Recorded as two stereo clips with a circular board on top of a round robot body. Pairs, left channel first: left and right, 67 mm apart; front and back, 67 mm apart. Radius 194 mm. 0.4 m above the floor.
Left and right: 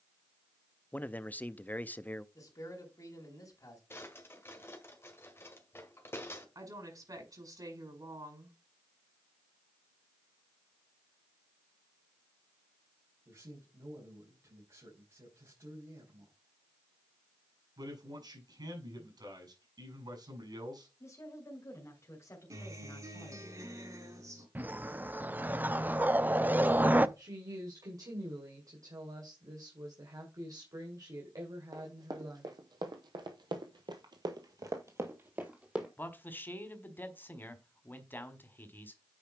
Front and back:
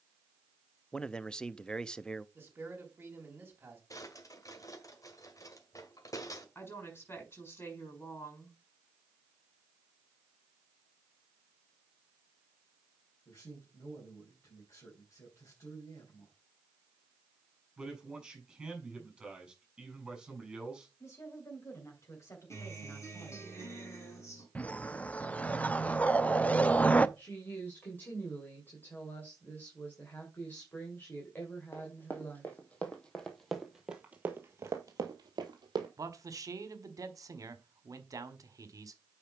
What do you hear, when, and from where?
0.9 s a man speaking: 65° left, 0.9 m
2.4 s a man speaking: 120° left, 3 m
3.9 s a drawer: 35° left, 1.8 m
6.5 s a woman speaking: 60° right, 6.5 m
13.2 s a man speaking: 55° right, 4.5 m
17.8 s a man speaking: 100° right, 4.5 m
21.0 s a woman speaking: 45° left, 2.5 m
22.5 s a guitar: 50° right, 5 m
24.6 s a whoosh: 55° right, 0.9 m
27.2 s a woman speaking: 65° right, 2.5 m
31.7 s running footsteps: 60° right, 1.8 m; by 35.9 s 165° right, 1.2 m
36.0 s a man speaking: 150° left, 1.8 m